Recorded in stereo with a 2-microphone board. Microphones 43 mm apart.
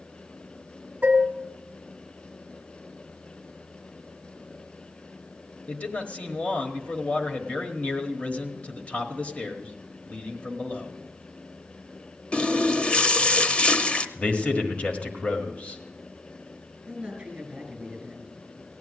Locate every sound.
1.0 s dishes clattering: 35° right (ahead or behind), 1.5 m
5.7 s a man speaking: 35° left (ahead or behind), 1.1 m
12.3 s a running tap: 30° left (ahead or behind), 0.7 m
14.2 s a man speaking: 35° left (ahead or behind), 1.5 m
16.9 s a man speaking: 15° right (ahead or behind), 4.5 m